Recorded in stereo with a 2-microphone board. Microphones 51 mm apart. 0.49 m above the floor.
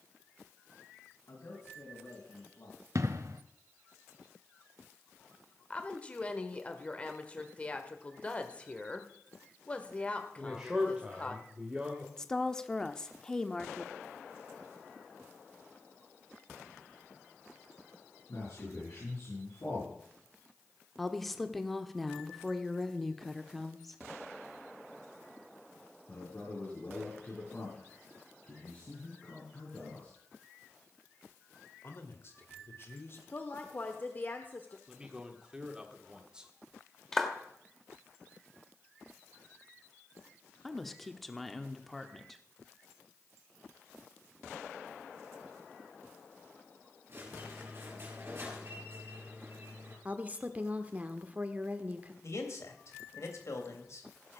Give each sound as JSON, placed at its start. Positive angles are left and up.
{"t": 1.3, "sound": "a man speaking", "side_deg": 80, "distance_m": 3.0}
{"t": 3.0, "sound": "an explosion", "side_deg": -70, "distance_m": 0.7}
{"t": 5.7, "sound": "a woman speaking", "side_deg": 25, "distance_m": 1.3}
{"t": 10.4, "sound": "a man speaking", "side_deg": -15, "distance_m": 1.8}
{"t": 12.2, "sound": "a woman speaking", "side_deg": 10, "distance_m": 0.7}
{"t": 18.3, "sound": "a man speaking", "side_deg": 80, "distance_m": 6.5}
{"t": 21.0, "sound": "a woman speaking", "side_deg": 0, "distance_m": 1.0}
{"t": 26.1, "sound": "a man speaking", "side_deg": 40, "distance_m": 4.5}
{"t": 31.8, "sound": "a man speaking", "side_deg": 50, "distance_m": 2.0}
{"t": 33.3, "sound": "a woman speaking", "side_deg": 35, "distance_m": 1.0}
{"t": 34.9, "sound": "a man speaking", "side_deg": -15, "distance_m": 1.4}
{"t": 37.1, "sound": "a clap", "side_deg": 5, "distance_m": 1.4}
{"t": 40.6, "sound": "a woman speaking", "side_deg": 0, "distance_m": 0.8}
{"t": 47.1, "sound": "a squeak", "side_deg": -50, "distance_m": 5.5}
{"t": 50.0, "sound": "a woman speaking", "side_deg": -25, "distance_m": 0.9}
{"t": 52.2, "sound": "a man speaking", "side_deg": 60, "distance_m": 2.5}